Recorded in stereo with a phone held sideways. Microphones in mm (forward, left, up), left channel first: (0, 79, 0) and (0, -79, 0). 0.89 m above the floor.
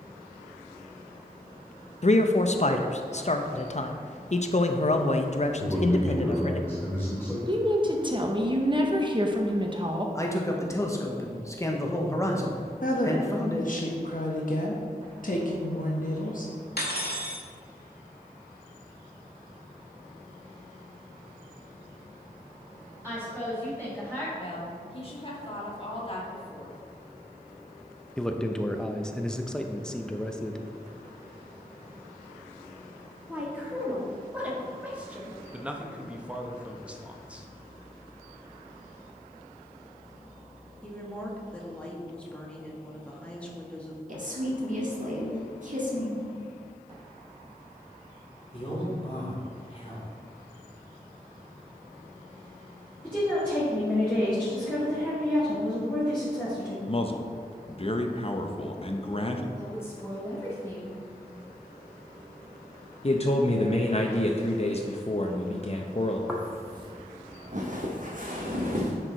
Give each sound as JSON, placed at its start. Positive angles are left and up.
{"t": 2.0, "sound": "a man speaking", "side_deg": 45, "distance_m": 0.5}
{"t": 5.6, "sound": "a man speaking", "side_deg": -5, "distance_m": 2.0}
{"t": 7.5, "sound": "a woman speaking", "side_deg": -30, "distance_m": 0.7}
{"t": 10.2, "sound": "a man speaking", "side_deg": 20, "distance_m": 0.9}
{"t": 12.8, "sound": "a woman speaking", "side_deg": 55, "distance_m": 1.1}
{"t": 16.8, "sound": "cutlery clinking", "side_deg": 85, "distance_m": 1.5}
{"t": 23.0, "sound": "a woman speaking", "side_deg": -15, "distance_m": 2.5}
{"t": 24.4, "sound": "a woman speaking", "side_deg": 35, "distance_m": 1.7}
{"t": 28.2, "sound": "a man speaking", "side_deg": 5, "distance_m": 0.5}
{"t": 33.3, "sound": "a woman speaking", "side_deg": -10, "distance_m": 1.9}
{"t": 35.5, "sound": "a man speaking", "side_deg": -10, "distance_m": 0.8}
{"t": 40.8, "sound": "a woman speaking", "side_deg": 5, "distance_m": 1.4}
{"t": 44.1, "sound": "a woman speaking", "side_deg": -55, "distance_m": 1.8}
{"t": 48.5, "sound": "a man speaking", "side_deg": 35, "distance_m": 2.5}
{"t": 53.0, "sound": "a woman speaking", "side_deg": 5, "distance_m": 2.5}
{"t": 56.9, "sound": "a man speaking", "side_deg": 35, "distance_m": 0.7}
{"t": 59.6, "sound": "a woman speaking", "side_deg": 15, "distance_m": 2.5}
{"t": 63.0, "sound": "a man speaking", "side_deg": 40, "distance_m": 0.6}
{"t": 66.3, "sound": "footsteps", "side_deg": 0, "distance_m": 0.9}